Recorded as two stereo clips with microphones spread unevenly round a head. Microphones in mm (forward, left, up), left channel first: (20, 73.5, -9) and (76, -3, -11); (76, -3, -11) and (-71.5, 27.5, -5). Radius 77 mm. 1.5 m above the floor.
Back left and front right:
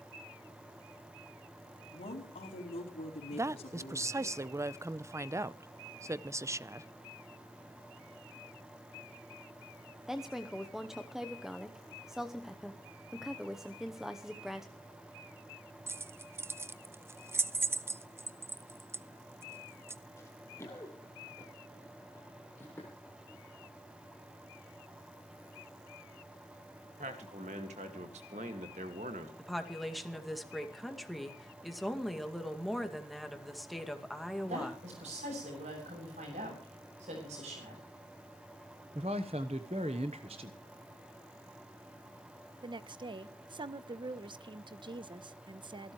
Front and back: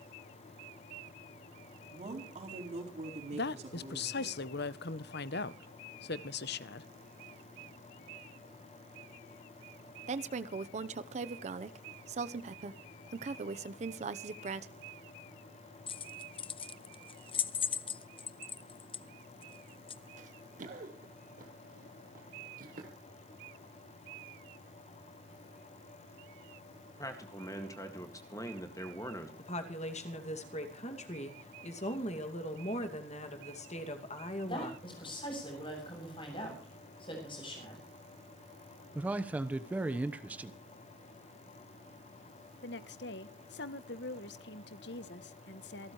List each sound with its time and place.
1.9 s a woman speaking: 120° left, 4.5 m
3.3 s a woman speaking: 10° left, 0.8 m
10.1 s a woman speaking: 140° right, 0.9 m
15.9 s keys jangling: 20° right, 0.6 m
20.2 s running footsteps: 175° right, 2 m; by 23.0 s 160° right, 4 m
27.0 s a man speaking: 85° right, 2 m
29.4 s a woman speaking: 35° left, 2.5 m
34.4 s a woman speaking: 70° right, 8 m
39.0 s a man speaking: 110° right, 1.0 m
42.6 s a woman speaking: 20° right, 0.9 m